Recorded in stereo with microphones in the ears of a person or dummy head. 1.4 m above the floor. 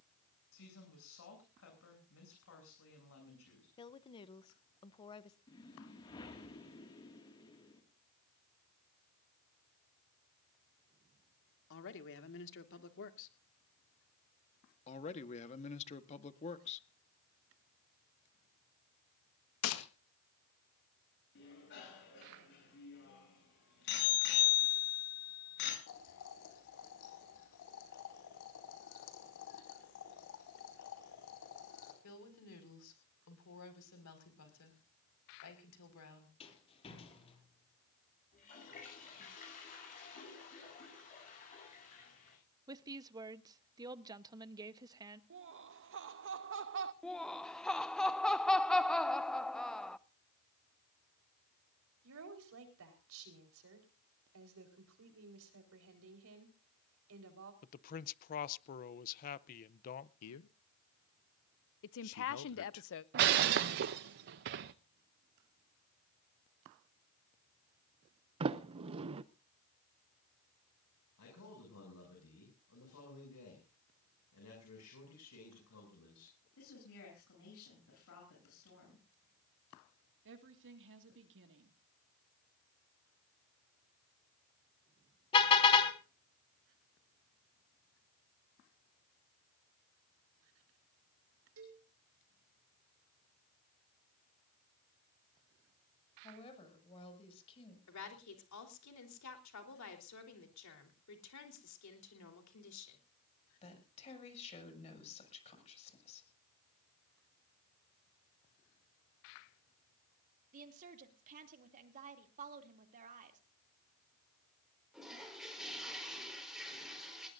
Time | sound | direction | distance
0.5 | a woman speaking | 65° left (ahead or behind) | 8.5 m
3.8 | a woman speaking | 20° left (ahead or behind) | 0.8 m
5.5 | a whoosh | 20° left (ahead or behind) | 2 m
11.7 | a man speaking | 65° left (ahead or behind) | 2.0 m
14.9 | a man speaking | 35° left (ahead or behind) | 1.4 m
19.6 | a gunshot | 85° left | 1.6 m
21.4 | a bicycle bell | 60° left (ahead or behind) | 9 m
25.9 | boiling | 60° left (ahead or behind) | 4 m
32.0 | a woman speaking | 85° left | 5.5 m
36.4 | a rattle | 30° left (ahead or behind) | 6.5 m
38.3 | a toilet flushing | 35° left (ahead or behind) | 9.5 m
42.7 | a woman speaking | 20° right (ahead or behind) | 1.0 m
45.3 | laughter | 60° right (ahead or behind) | 1.0 m
47.0 | laughter | centre (ahead or behind) | 0.5 m
52.0 | a woman speaking | 75° right (ahead or behind) | 4.5 m
57.6 | a man speaking | 45° left (ahead or behind) | 0.7 m
60.2 | a man speaking | 85° left | 0.8 m
61.8 | a woman speaking | 60° left (ahead or behind) | 0.7 m
63.1 | breaking glass | 45° right (ahead or behind) | 0.7 m
68.4 | a sliding door | 30° right (ahead or behind) | 0.5 m
71.2 | a man speaking | 85° left | 7 m
76.6 | a woman speaking | 75° left (ahead or behind) | 9.5 m
80.2 | a woman speaking | 60° right (ahead or behind) | 2 m
85.3 | a car horn | 25° left (ahead or behind) | 4 m
91.6 | a cowbell | 65° right (ahead or behind) | 5.5 m
96.2 | a woman speaking | 30° left (ahead or behind) | 6.5 m
97.9 | a woman speaking | 85° left | 4 m
103.6 | a woman speaking | 35° left (ahead or behind) | 7 m
110.5 | a woman speaking | 45° right (ahead or behind) | 3 m
114.9 | a toilet flushing | centre (ahead or behind) | 4.5 m